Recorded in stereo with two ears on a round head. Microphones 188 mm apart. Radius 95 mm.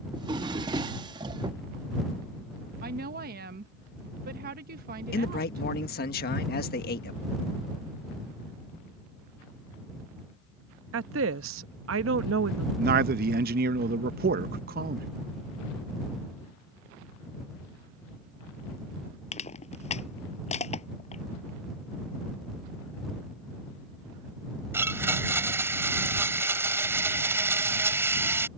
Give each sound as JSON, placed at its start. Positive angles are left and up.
{"t": 0.1, "sound": "a drawer", "side_deg": -20}
{"t": 2.8, "sound": "a woman speaking", "side_deg": -50}
{"t": 5.1, "sound": "a man speaking", "side_deg": 50}
{"t": 10.9, "sound": "a woman speaking", "side_deg": -70}
{"t": 12.8, "sound": "a man speaking", "side_deg": -50}
{"t": 19.3, "sound": "crushing", "side_deg": 35}
{"t": 24.7, "sound": "a blender", "side_deg": -15}